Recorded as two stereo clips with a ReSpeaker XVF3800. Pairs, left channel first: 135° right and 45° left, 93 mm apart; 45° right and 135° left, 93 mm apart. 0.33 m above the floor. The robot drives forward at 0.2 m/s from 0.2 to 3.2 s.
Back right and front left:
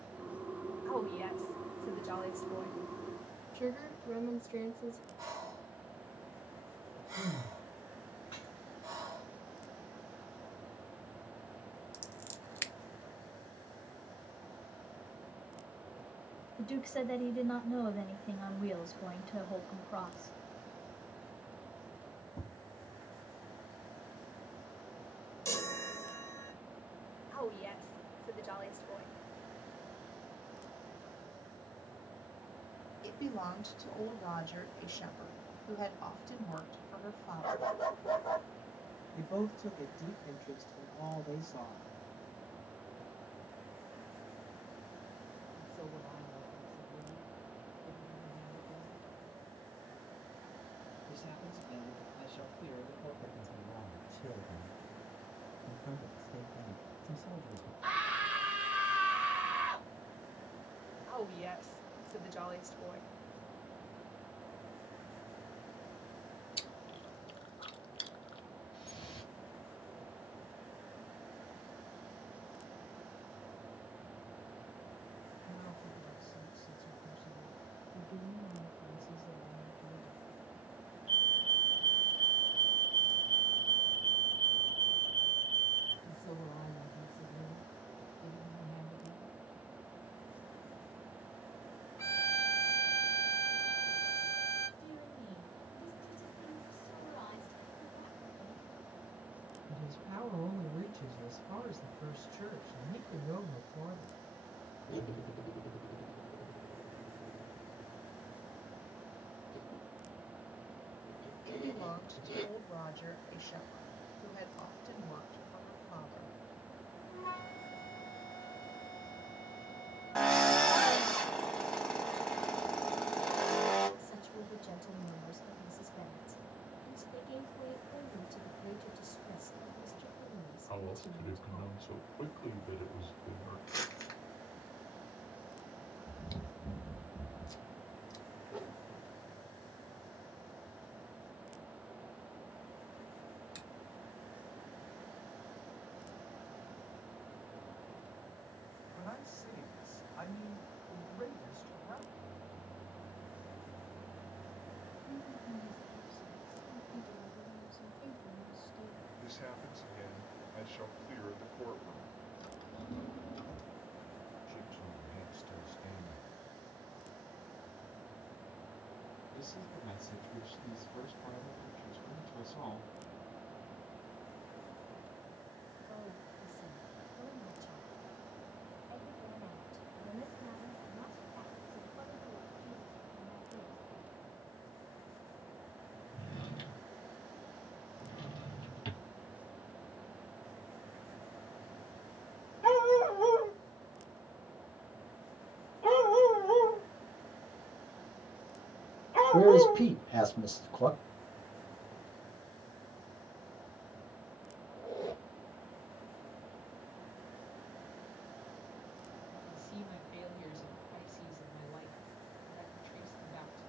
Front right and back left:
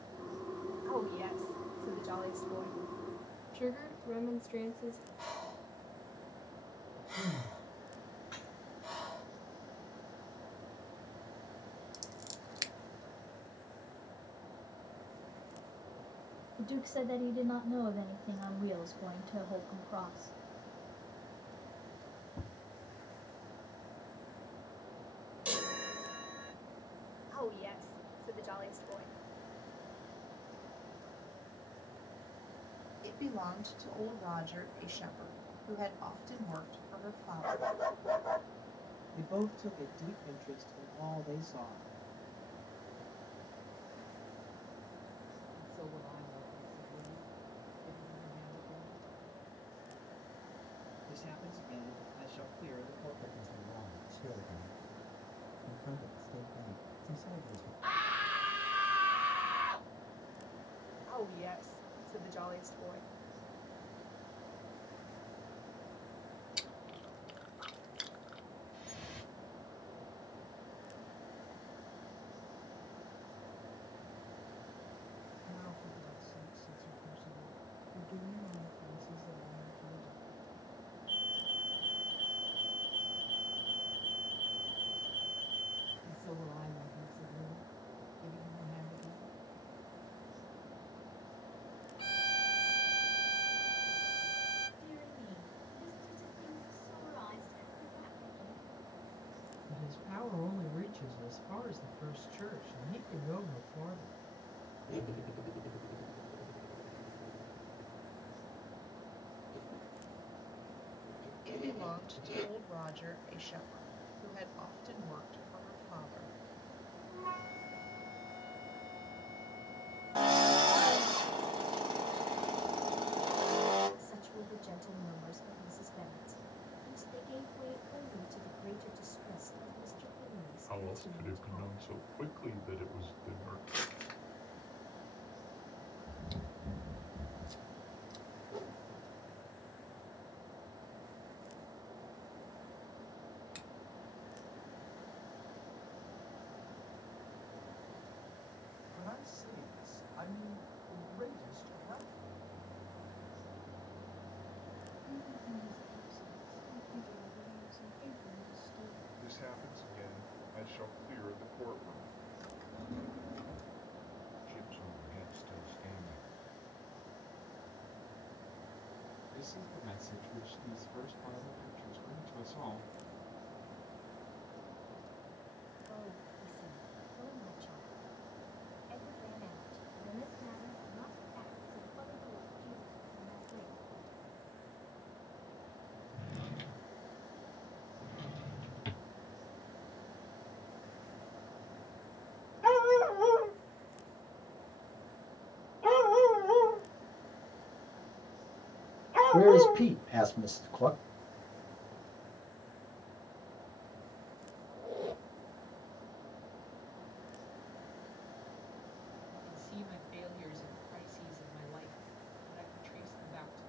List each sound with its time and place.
0.8 s a woman speaking: 155° left, 1.3 m; by 2.8 s 165° left, 1.5 m
3.5 s a woman speaking: 20° left, 1.3 m
5.2 s breathing: 45° left, 1.7 m
8.2 s dripping: 100° right, 4.5 m
11.9 s scissors: 165° left, 0.6 m
16.6 s a woman speaking: 150° left, 1.2 m
22.4 s an explosion: 95° right, 4.5 m
25.4 s a chime: 160° right, 0.6 m
27.3 s a woman speaking: 75° right, 0.9 m
33.0 s a woman speaking: 175° right, 1.6 m
37.4 s a dog barking: 100° right, 3 m
39.1 s a woman speaking: straight behind, 1.4 m
45.5 s a woman speaking: 100° left, 0.9 m
51.1 s a man speaking: 95° right, 4 m
53.2 s a man speaking: 80° right, 1.5 m
57.8 s a scream: 100° left, 1.1 m
61.1 s a woman speaking: 40° right, 0.9 m
66.6 s chewing: 145° right, 0.6 m
68.7 s dripping: 125° right, 3 m
75.5 s a woman speaking: 120° right, 4 m
81.1 s a fire alarm: 115° left, 1.9 m
86.0 s a woman speaking: 125° right, 1.9 m
92.0 s a violin: 75° right, 0.6 m
94.8 s a woman speaking: 115° right, 5 m
99.7 s a woman speaking: 55° left, 1.5 m
104.9 s cutlery clinking: 95° right, 3 m
111.5 s a woman speaking: 140° right, 1.1 m
117.1 s a flute: 175° right, 1.7 m
120.2 s a drill: 145° left, 1.9 m
124.0 s a woman speaking: 105° right, 4 m
130.7 s a man speaking: 125° right, 3 m
133.7 s crumpling: 110° right, 1.9 m
136.1 s chewing: 175° left, 0.9 m
138.5 s a whoosh: 120° left, 0.8 m
143.6 s a finger snap: 65° left, 1.7 m
148.9 s a man speaking: 155° left, 1.9 m
152.1 s a microwave: 110° right, 3.5 m
155.1 s a woman speaking: 120° right, 3.5 m
159.2 s a man speaking: 125° left, 1.0 m
162.4 s a drawer: 165° right, 0.9 m
164.5 s a man speaking: 115° right, 1.2 m
169.3 s a man speaking: 100° right, 3 m
175.8 s a woman speaking: 65° left, 1.3 m
180.0 s a woman speaking: 10° left, 1.2 m
186.1 s a drawer: 100° right, 2.5 m
192.6 s a dog barking: 125° right, 3.5 m
199.3 s a man speaking: 95° right, 4 m
204.7 s a squeak: straight behind, 1.0 m
209.3 s a woman speaking: 130° right, 1.7 m